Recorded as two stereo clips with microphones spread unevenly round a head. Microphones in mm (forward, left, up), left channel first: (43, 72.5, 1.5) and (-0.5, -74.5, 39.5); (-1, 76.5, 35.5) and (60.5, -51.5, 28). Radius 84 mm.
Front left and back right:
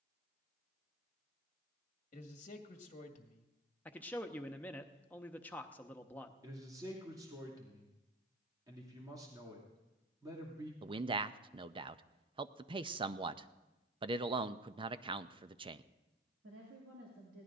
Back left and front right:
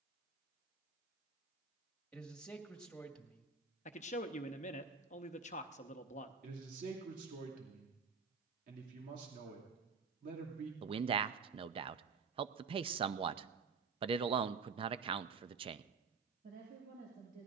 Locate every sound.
2.1 s a man speaking: 30° left, 2 m
3.9 s a man speaking: 145° left, 0.9 m
6.4 s a man speaking: 40° right, 2.5 m
10.8 s a man speaking: 50° right, 0.5 m
16.4 s a woman speaking: 105° right, 2.5 m